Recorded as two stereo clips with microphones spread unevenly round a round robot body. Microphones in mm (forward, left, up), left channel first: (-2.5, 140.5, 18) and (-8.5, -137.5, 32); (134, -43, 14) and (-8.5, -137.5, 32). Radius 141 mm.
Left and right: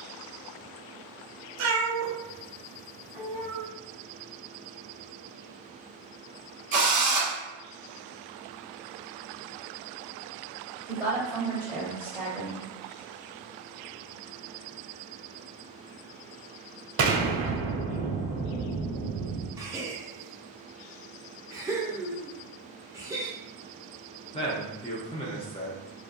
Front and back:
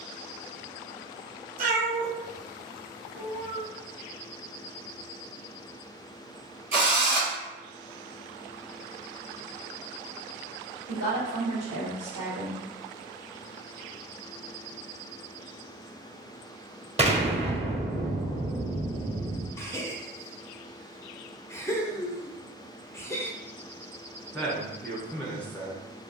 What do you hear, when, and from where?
1.6 s a cat meowing: 130° right, 1.0 m; by 3.7 s 165° left, 1.4 m
6.7 s a drill: 145° right, 1.1 m
10.9 s a woman speaking: 175° right, 1.7 m
17.0 s an explosion: 90° right, 1.0 m
19.6 s a gasp: 15° right, 0.5 m
24.3 s a man speaking: 80° left, 0.6 m